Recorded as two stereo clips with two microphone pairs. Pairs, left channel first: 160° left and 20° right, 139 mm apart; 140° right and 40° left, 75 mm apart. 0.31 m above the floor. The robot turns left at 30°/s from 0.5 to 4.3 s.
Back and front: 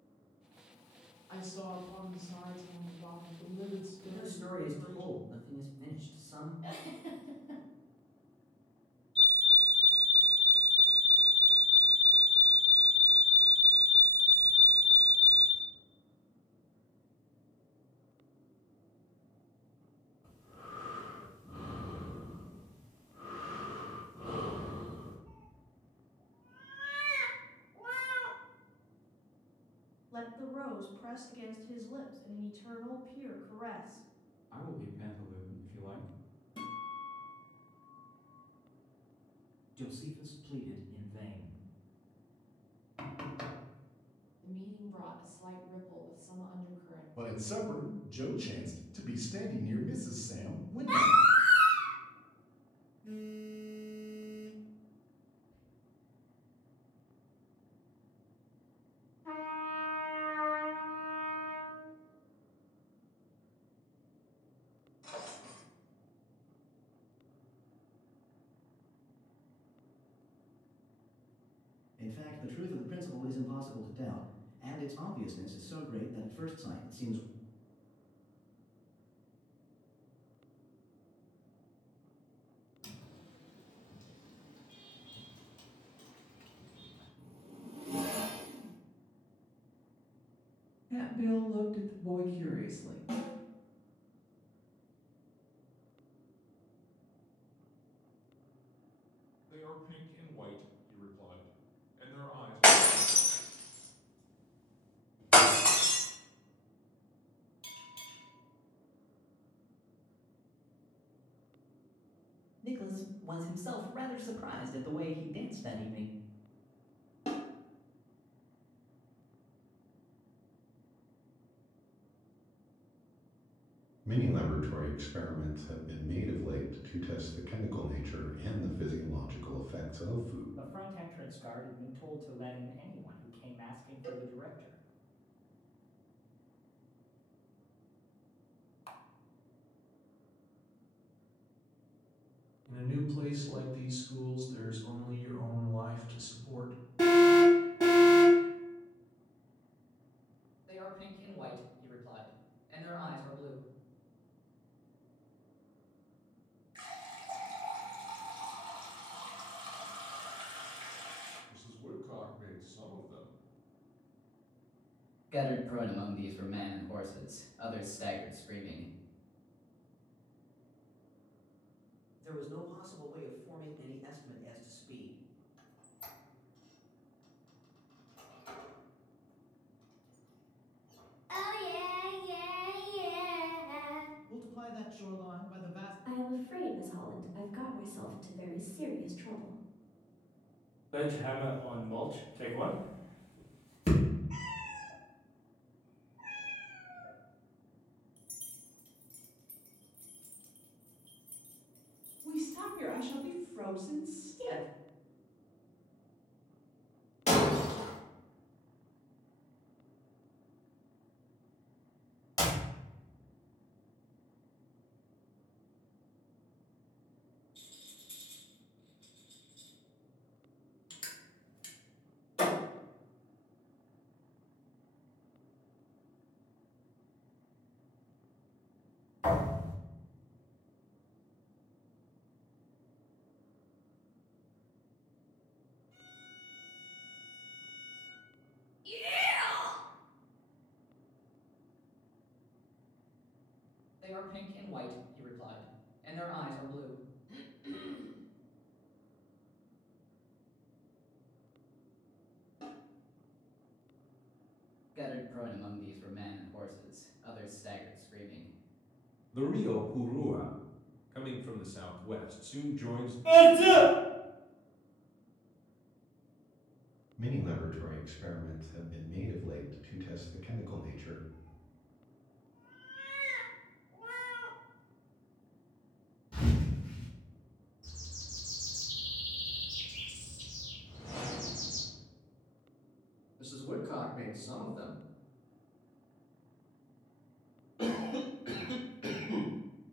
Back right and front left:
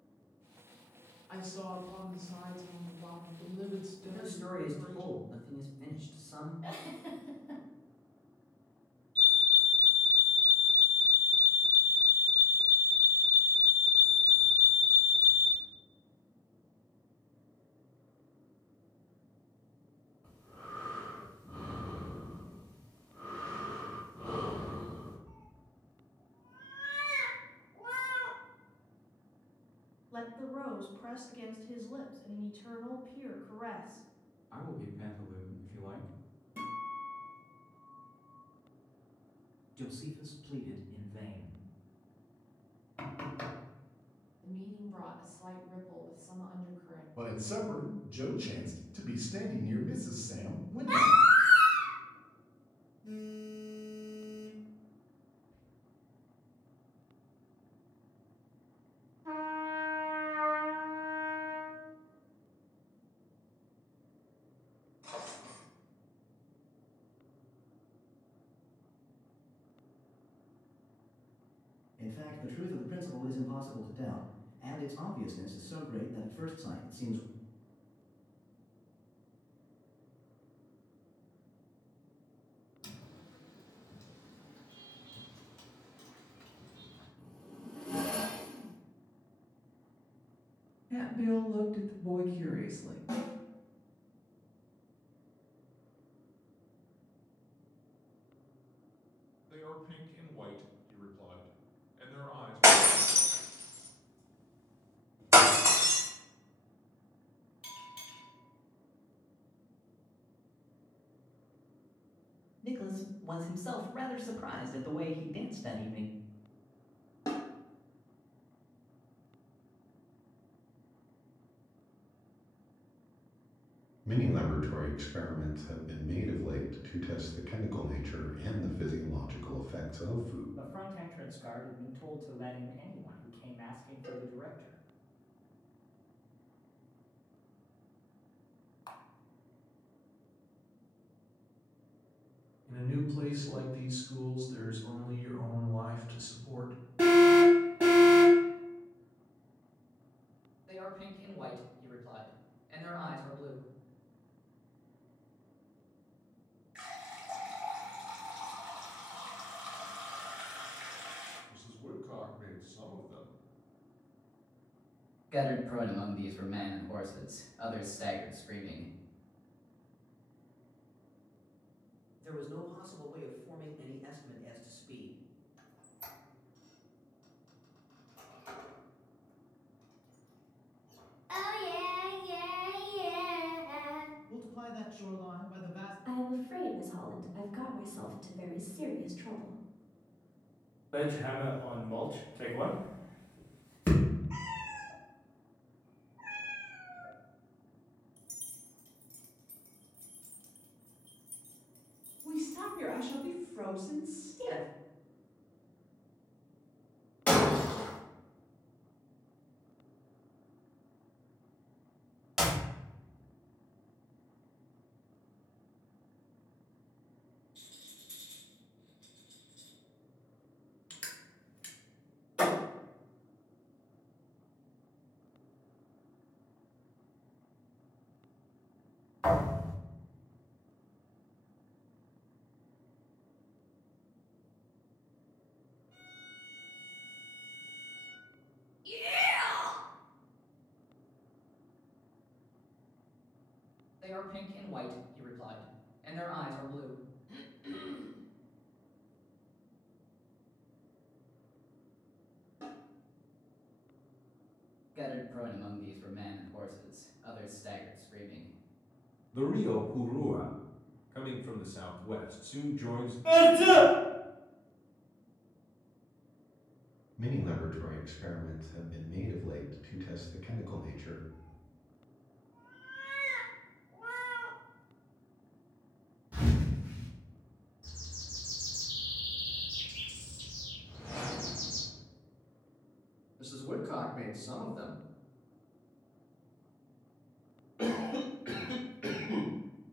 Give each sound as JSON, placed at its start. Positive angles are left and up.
{"t": 1.3, "sound": "a woman speaking", "azimuth_deg": -170, "distance_m": 0.9}
{"t": 4.0, "sound": "a man speaking", "azimuth_deg": -55, "distance_m": 1.1}
{"t": 6.6, "sound": "a giggle", "azimuth_deg": 155, "distance_m": 1.0}
{"t": 9.2, "sound": "a fire alarm", "azimuth_deg": -100, "distance_m": 1.9}
{"t": 20.2, "sound": "breathing", "azimuth_deg": 180, "distance_m": 1.5}
{"t": 25.3, "sound": "a cat meowing", "azimuth_deg": -120, "distance_m": 0.7}
{"t": 30.1, "sound": "a woman speaking", "azimuth_deg": -170, "distance_m": 1.2}
{"t": 34.5, "sound": "a man speaking", "azimuth_deg": 135, "distance_m": 1.9}
{"t": 36.6, "sound": "a guitar", "azimuth_deg": 105, "distance_m": 1.5}
{"t": 39.8, "sound": "a man speaking", "azimuth_deg": 140, "distance_m": 2.0}
{"t": 43.0, "sound": "knocking", "azimuth_deg": -95, "distance_m": 0.7}
{"t": 44.4, "sound": "a woman speaking", "azimuth_deg": 130, "distance_m": 1.9}
{"t": 47.2, "sound": "a man speaking", "azimuth_deg": 75, "distance_m": 1.1}
{"t": 50.9, "sound": "a baby crying", "azimuth_deg": 120, "distance_m": 1.7}
{"t": 53.0, "sound": "a phone buzzing", "azimuth_deg": -120, "distance_m": 0.7}
{"t": 55.5, "sound": "whispering", "azimuth_deg": 180, "distance_m": 1.7}
{"t": 59.2, "sound": "a trumpet", "azimuth_deg": 85, "distance_m": 0.6}
{"t": 65.0, "sound": "a drawer", "azimuth_deg": 100, "distance_m": 1.2}
{"t": 72.0, "sound": "a man speaking", "azimuth_deg": -130, "distance_m": 1.0}
{"t": 82.8, "sound": "footsteps", "azimuth_deg": -135, "distance_m": 0.7}
{"t": 87.2, "sound": "a zipper", "azimuth_deg": -65, "distance_m": 0.5}
{"t": 90.9, "sound": "a woman speaking", "azimuth_deg": -155, "distance_m": 1.2}
{"t": 93.1, "sound": "a snare drum", "azimuth_deg": -170, "distance_m": 1.0}
{"t": 99.5, "sound": "a man speaking", "azimuth_deg": 125, "distance_m": 0.9}
{"t": 102.6, "sound": "breaking glass", "azimuth_deg": 80, "distance_m": 0.8}
{"t": 107.6, "sound": "a bell", "azimuth_deg": -25, "distance_m": 1.4}
{"t": 112.6, "sound": "a man speaking", "azimuth_deg": -75, "distance_m": 1.0}
{"t": 117.3, "sound": "a snare drum", "azimuth_deg": -170, "distance_m": 0.7}
{"t": 124.0, "sound": "a man speaking", "azimuth_deg": -55, "distance_m": 1.2}
{"t": 130.6, "sound": "a man speaking", "azimuth_deg": 180, "distance_m": 1.5}
{"t": 134.0, "sound": "a cowbell", "azimuth_deg": 150, "distance_m": 1.5}
{"t": 138.9, "sound": "a camera shutter", "azimuth_deg": -155, "distance_m": 0.6}
{"t": 142.7, "sound": "a man speaking", "azimuth_deg": 175, "distance_m": 1.8}
{"t": 147.0, "sound": "an alarm", "azimuth_deg": 105, "distance_m": 1.7}
{"t": 150.7, "sound": "a man speaking", "azimuth_deg": 125, "distance_m": 1.7}
{"t": 156.8, "sound": "a running tap", "azimuth_deg": -30, "distance_m": 0.7}
{"t": 161.5, "sound": "a man speaking", "azimuth_deg": 5, "distance_m": 0.9}
{"t": 165.3, "sound": "a man speaking", "azimuth_deg": 145, "distance_m": 1.9}
{"t": 172.2, "sound": "a man speaking", "azimuth_deg": 15, "distance_m": 1.0}
{"t": 175.6, "sound": "a squeak", "azimuth_deg": 105, "distance_m": 1.7}
{"t": 181.3, "sound": "singing", "azimuth_deg": 95, "distance_m": 0.8}
{"t": 184.3, "sound": "a man speaking", "azimuth_deg": -120, "distance_m": 1.0}
{"t": 186.1, "sound": "a woman speaking", "azimuth_deg": 120, "distance_m": 1.7}
{"t": 190.9, "sound": "hammering", "azimuth_deg": 165, "distance_m": 1.0}
{"t": 194.3, "sound": "a cat meowing", "azimuth_deg": -10, "distance_m": 0.8}
{"t": 198.2, "sound": "keys jangling", "azimuth_deg": 40, "distance_m": 0.7}
{"t": 202.2, "sound": "a woman speaking", "azimuth_deg": -55, "distance_m": 1.5}
{"t": 207.3, "sound": "breaking glass", "azimuth_deg": 160, "distance_m": 0.9}
{"t": 212.4, "sound": "a clap", "azimuth_deg": 120, "distance_m": 0.9}
{"t": 217.6, "sound": "a rattle", "azimuth_deg": 120, "distance_m": 1.8}
{"t": 220.9, "sound": "crushing", "azimuth_deg": 165, "distance_m": 0.8}
{"t": 222.4, "sound": "a thud", "azimuth_deg": 115, "distance_m": 1.7}
{"t": 229.2, "sound": "a thud", "azimuth_deg": 145, "distance_m": 1.7}
{"t": 235.9, "sound": "a violin", "azimuth_deg": 120, "distance_m": 1.6}
{"t": 238.8, "sound": "a shout", "azimuth_deg": 120, "distance_m": 1.9}
{"t": 244.0, "sound": "a man speaking", "azimuth_deg": 135, "distance_m": 1.4}
{"t": 247.3, "sound": "throat clearing", "azimuth_deg": 140, "distance_m": 1.2}
{"t": 252.6, "sound": "a snare drum", "azimuth_deg": 100, "distance_m": 1.2}
{"t": 254.9, "sound": "a man speaking", "azimuth_deg": 95, "distance_m": 1.9}
{"t": 259.3, "sound": "a man speaking", "azimuth_deg": -115, "distance_m": 1.1}
{"t": 263.2, "sound": "a scream", "azimuth_deg": 145, "distance_m": 1.5}
{"t": 267.2, "sound": "a man speaking", "azimuth_deg": -85, "distance_m": 1.4}
{"t": 271.3, "sound": "a cat meowing", "azimuth_deg": 140, "distance_m": 1.9}
{"t": 276.3, "sound": "a thud", "azimuth_deg": 110, "distance_m": 1.1}
{"t": 277.8, "sound": "a bird", "azimuth_deg": 150, "distance_m": 1.6}
{"t": 280.9, "sound": "a whoosh", "azimuth_deg": 165, "distance_m": 1.8}
{"t": 283.4, "sound": "a man speaking", "azimuth_deg": 125, "distance_m": 1.6}
{"t": 287.8, "sound": "a cough", "azimuth_deg": 155, "distance_m": 1.4}